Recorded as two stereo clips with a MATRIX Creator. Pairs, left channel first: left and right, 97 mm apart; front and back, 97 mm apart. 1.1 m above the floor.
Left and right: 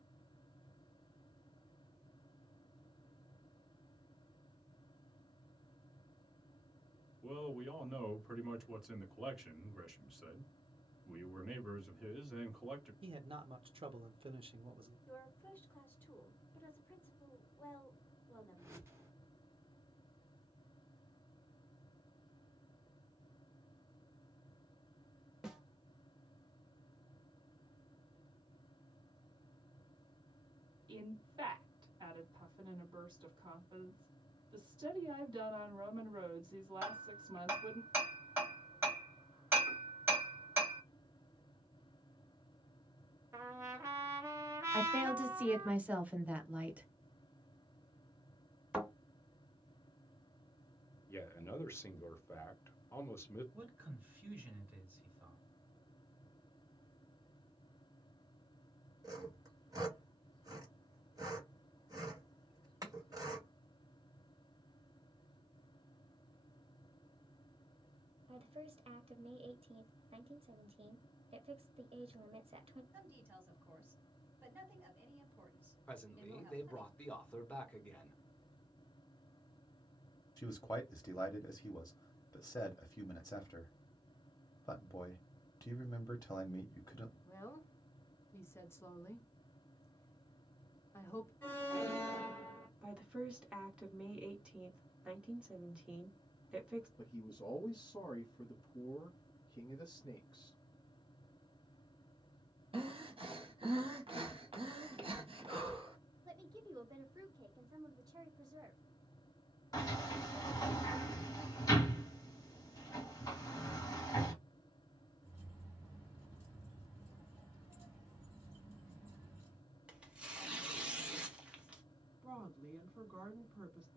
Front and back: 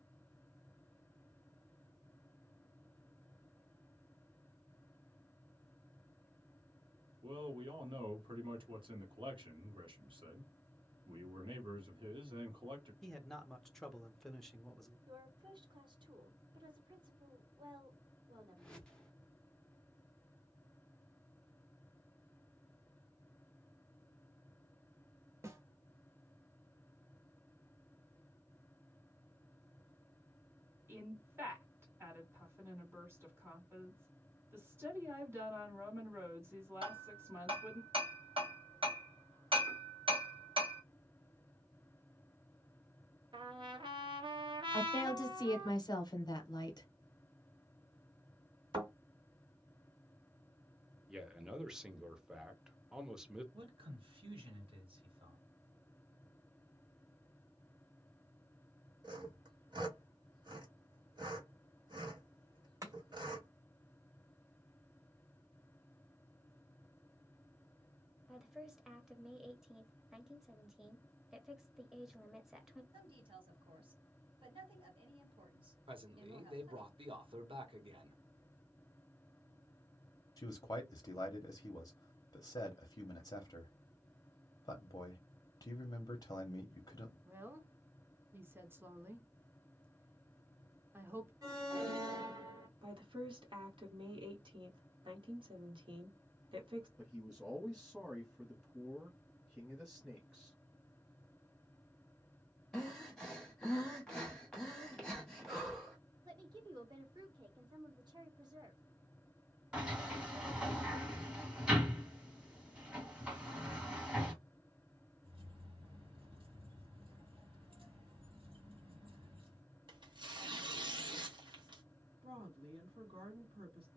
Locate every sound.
7.2 s a man speaking: 175° right, 1.0 m
13.0 s a man speaking: 85° right, 0.6 m
15.1 s a woman speaking: 160° left, 1.0 m
18.6 s a whoosh: 70° right, 0.7 m
25.4 s a snare drum: 165° right, 0.6 m
30.9 s a woman speaking: 120° right, 1.3 m
36.8 s hammering: 160° right, 1.4 m
43.3 s a trumpet: 150° right, 0.7 m
44.7 s a woman speaking: 20° right, 0.8 m
48.7 s a thud: 165° right, 1.5 m
51.1 s a man speaking: 105° left, 0.5 m
53.5 s a man speaking: 160° right, 1.5 m
59.0 s sawing: 140° right, 1.1 m
62.8 s chopping: 135° right, 1.3 m
68.3 s a woman speaking: 95° right, 0.9 m
72.9 s a woman speaking: 160° right, 1.4 m
75.9 s a man speaking: 165° left, 0.9 m
80.4 s a man speaking: 40° left, 0.6 m
87.2 s a woman speaking: 130° left, 0.6 m
91.4 s an alarm: 150° left, 1.1 m
92.8 s a woman speaking: 165° right, 1.1 m
97.0 s a man speaking: 100° left, 0.9 m
102.7 s breathing: 85° right, 1.0 m
106.2 s a woman speaking: 140° right, 1.2 m
109.7 s a sliding door: 110° left, 1.1 m
115.2 s keys jangling: 155° right, 1.4 m
119.9 s tearing paper: 165° right, 0.7 m
122.2 s a woman speaking: 165° right, 1.6 m